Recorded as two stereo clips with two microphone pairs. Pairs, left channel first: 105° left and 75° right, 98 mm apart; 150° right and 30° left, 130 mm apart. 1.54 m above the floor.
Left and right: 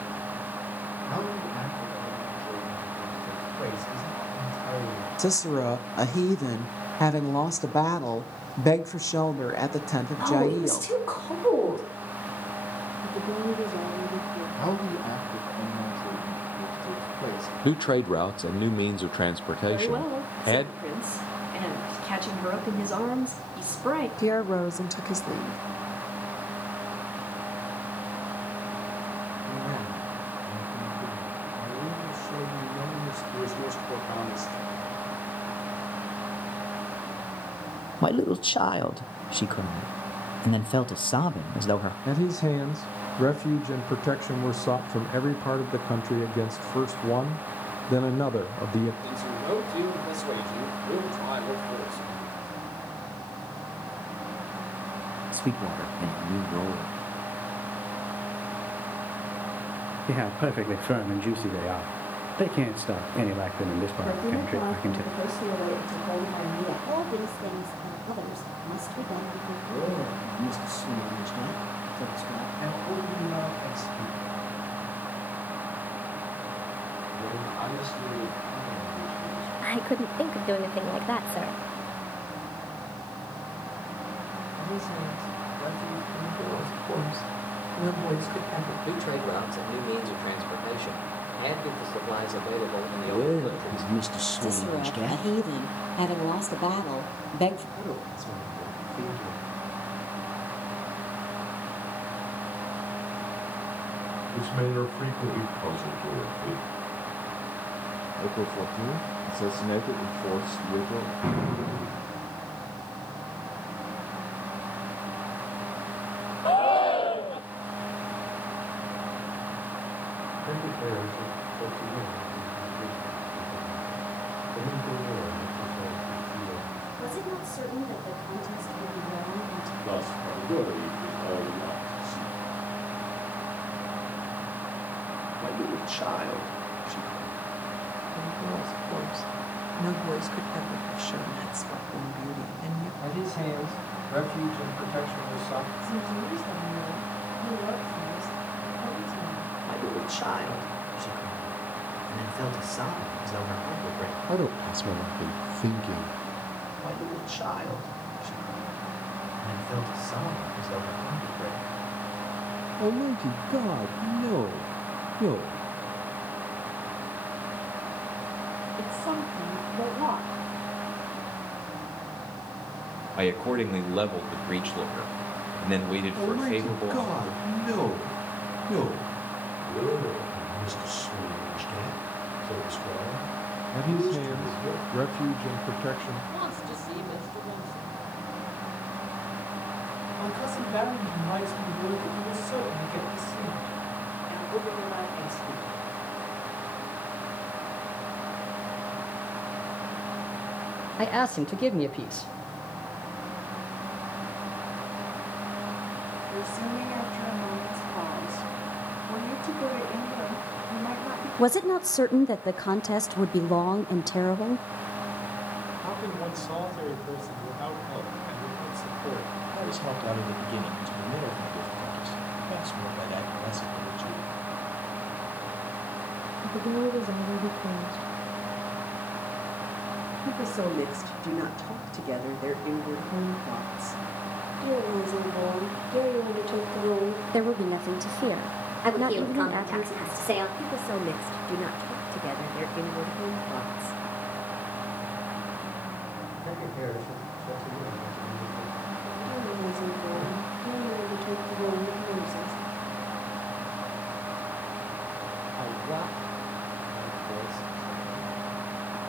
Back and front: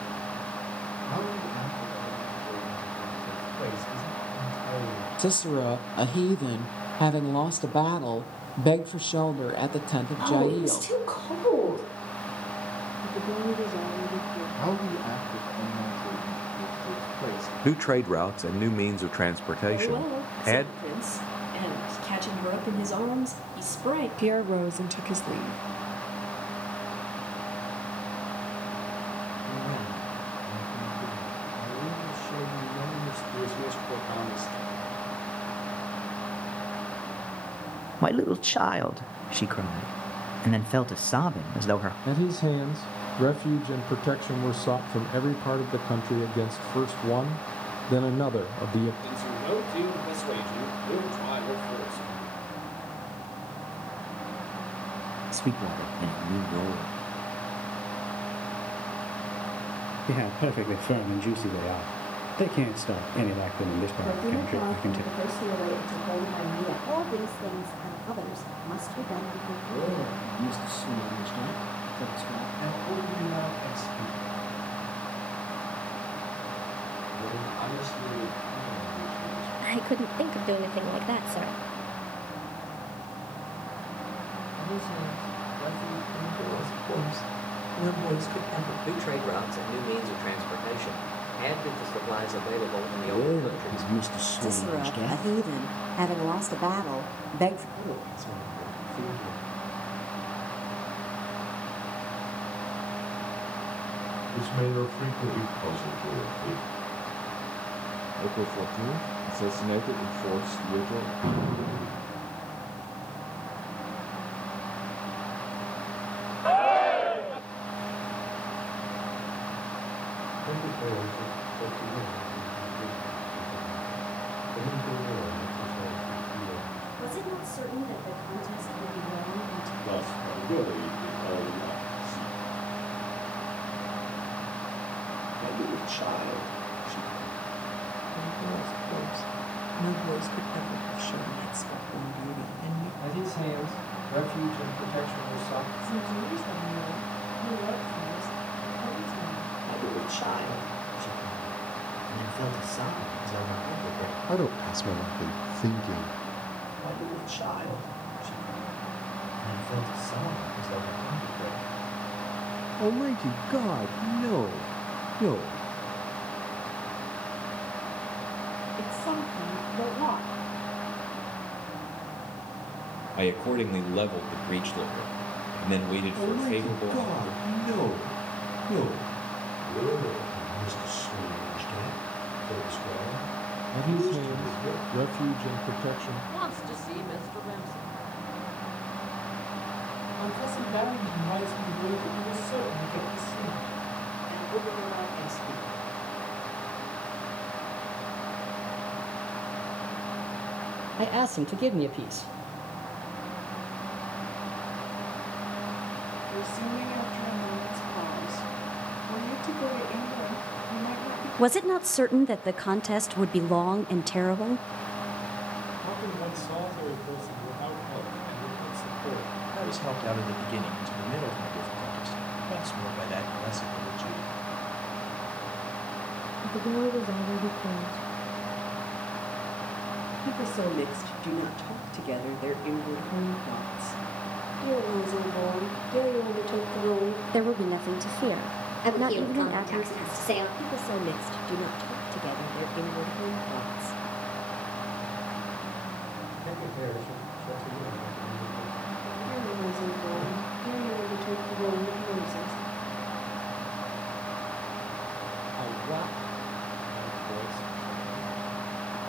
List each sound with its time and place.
1.1 s a man speaking: straight behind, 8.5 m; by 5.1 s 165° left, 6 m
5.2 s a woman speaking: 160° left, 0.8 m
10.2 s a woman speaking: 165° left, 6 m
13.0 s a woman speaking: 55° right, 3.5 m
14.6 s a man speaking: 150° left, 1.6 m
17.6 s a man speaking: 140° left, 0.6 m
19.7 s a woman speaking: straight ahead, 2.5 m
24.2 s a woman speaking: 50° left, 0.7 m
29.5 s a man speaking: 135° right, 1.8 m
33.3 s a man speaking: 160° left, 5 m
38.0 s a man speaking: 130° left, 0.6 m
42.0 s a man speaking: 155° left, 0.7 m
49.0 s a man speaking: 125° right, 3 m
55.3 s a man speaking: 5° right, 0.8 m
60.1 s a man speaking: 150° right, 1.0 m
64.0 s a woman speaking: 155° left, 2.5 m
66.9 s a woman speaking: 75° right, 1.7 m
69.7 s a man speaking: 160° left, 2.5 m
72.6 s a man speaking: 155° left, 6 m
77.1 s a man speaking: straight behind, 9.5 m
79.6 s a woman speaking: 30° left, 0.6 m
84.6 s a man speaking: 160° left, 2 m
86.1 s a woman speaking: 175° left, 5 m
88.8 s a man speaking: 145° left, 3 m
93.1 s a man speaking: 170° right, 1.3 m
94.4 s a woman speaking: 100° left, 1.1 m
97.8 s a man speaking: 5° left, 2.5 m
104.3 s a man speaking: 175° left, 6 m
108.2 s a man speaking: 65° left, 0.9 m
111.2 s an explosion: 10° right, 2 m
116.5 s a shout: 125° left, 0.5 m
120.4 s a man speaking: 170° left, 5 m
127.0 s a woman speaking: 150° left, 6.5 m
129.8 s a man speaking: 165° right, 3 m
135.4 s a man speaking: 5° left, 2.5 m
138.2 s a woman speaking: 160° right, 1.6 m
143.0 s a man speaking: 175° right, 7 m
145.8 s a woman speaking: 150° left, 7 m
149.7 s a man speaking: 170° right, 4.5 m
154.3 s a man speaking: 95° right, 0.7 m
156.8 s a man speaking: 175° right, 5 m
162.8 s a man speaking: 65° right, 0.6 m
168.8 s a woman speaking: 110° right, 2.5 m
173.2 s a man speaking: 155° right, 1.6 m
176.2 s a man speaking: 170° right, 2.5 m
179.6 s a man speaking: 170° right, 5.5 m
183.7 s a man speaking: 30° left, 0.7 m
186.3 s a woman speaking: 65° right, 1.7 m
190.2 s a woman speaking: 165° left, 9 m
194.3 s a man speaking: straight behind, 5.5 m
201.0 s a man speaking: 30° left, 0.8 m
206.3 s a woman speaking: 145° right, 3 m
211.4 s a woman speaking: 125° left, 0.5 m
215.8 s a man speaking: 175° right, 2.5 m
219.5 s a man speaking: 65° right, 2 m
226.4 s a woman speaking: 75° right, 1.0 m
230.2 s a woman speaking: 135° right, 2.5 m
234.6 s a woman speaking: 100° right, 2.5 m
237.3 s a woman speaking: 30° right, 0.8 m
238.8 s a woman speaking: 145° right, 3.5 m
240.6 s a woman speaking: 170° left, 1.0 m
246.4 s a man speaking: 165° left, 6.5 m
249.2 s a woman speaking: 55° right, 3.5 m
255.6 s a man speaking: 25° right, 1.2 m